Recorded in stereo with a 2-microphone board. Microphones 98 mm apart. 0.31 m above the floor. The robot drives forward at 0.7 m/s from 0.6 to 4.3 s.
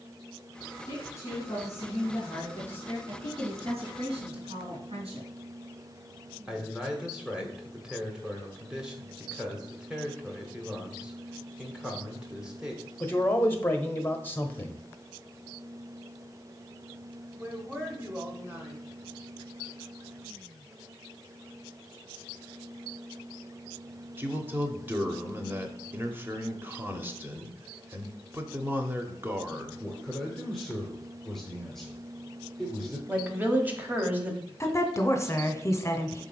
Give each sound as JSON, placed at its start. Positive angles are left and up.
{"t": 0.8, "sound": "a woman speaking", "side_deg": 30, "distance_m": 2.0}
{"t": 3.1, "sound": "a woman speaking", "side_deg": -70, "distance_m": 3.0}
{"t": 6.5, "sound": "a man speaking", "side_deg": -10, "distance_m": 1.4}
{"t": 13.0, "sound": "a man speaking", "side_deg": 20, "distance_m": 1.0}
{"t": 17.4, "sound": "a man speaking", "side_deg": -20, "distance_m": 1.4}
{"t": 24.2, "sound": "a man speaking", "side_deg": -20, "distance_m": 0.9}
{"t": 29.8, "sound": "a man speaking", "side_deg": 5, "distance_m": 1.2}
{"t": 33.1, "sound": "a woman speaking", "side_deg": -20, "distance_m": 1.3}
{"t": 34.6, "sound": "a woman speaking", "side_deg": 30, "distance_m": 0.9}